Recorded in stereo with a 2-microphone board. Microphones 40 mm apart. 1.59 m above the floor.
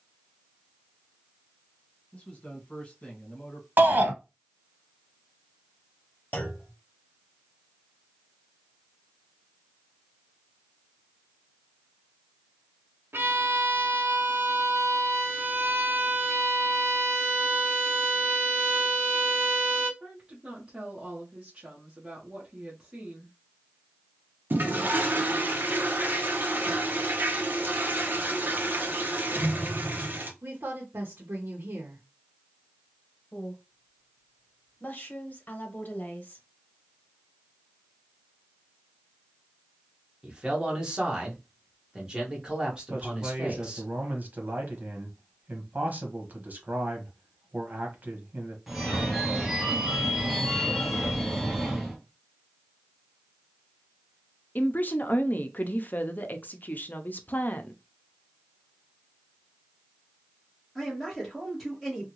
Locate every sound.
2.1 s a man speaking: 30° left (ahead or behind), 1.7 m
3.8 s a shout: 55° right (ahead or behind), 1.4 m
6.3 s a clunk: 45° left (ahead or behind), 0.9 m
13.1 s a violin: 65° right (ahead or behind), 0.8 m
20.0 s a woman speaking: 25° right (ahead or behind), 1.1 m
24.5 s a toilet flushing: 50° right (ahead or behind), 0.8 m
30.4 s a woman speaking: 80° right, 0.9 m
33.3 s a woman speaking: 45° left (ahead or behind), 1.0 m
40.2 s a man speaking: 15° right (ahead or behind), 1.5 m
42.9 s a man speaking: 45° right (ahead or behind), 1.4 m
48.7 s a phone ringing: 5° right (ahead or behind), 1.3 m
54.5 s a woman speaking: 45° left (ahead or behind), 0.6 m
60.8 s a man speaking: centre (ahead or behind), 1.7 m